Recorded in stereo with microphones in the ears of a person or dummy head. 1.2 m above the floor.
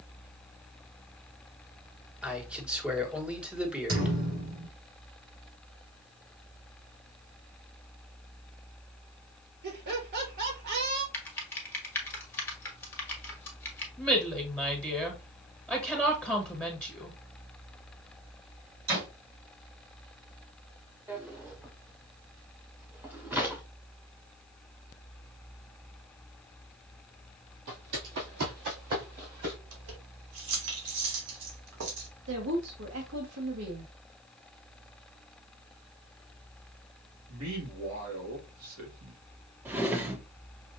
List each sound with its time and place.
2.2 s a man speaking: 5° right (ahead or behind), 1.3 m
3.9 s a thud: 60° right (ahead or behind), 3 m
9.6 s laughter: 65° right (ahead or behind), 1.3 m
11.1 s typing on a keyboard: 10° left (ahead or behind), 1.3 m
14.0 s a woman speaking: 5° right (ahead or behind), 1.6 m
18.9 s a door slam: 50° right (ahead or behind), 3.5 m
21.1 s a drawer: 5° right (ahead or behind), 0.9 m
27.7 s footsteps: 55° right (ahead or behind), 1.9 m; by 29.6 s 40° right (ahead or behind), 3.5 m
29.7 s keys jangling: 80° right, 1.8 m
32.3 s a woman speaking: 80° right, 1.4 m
37.3 s a man speaking: 75° right (ahead or behind), 1.8 m
39.6 s a drawer: 10° right (ahead or behind), 0.7 m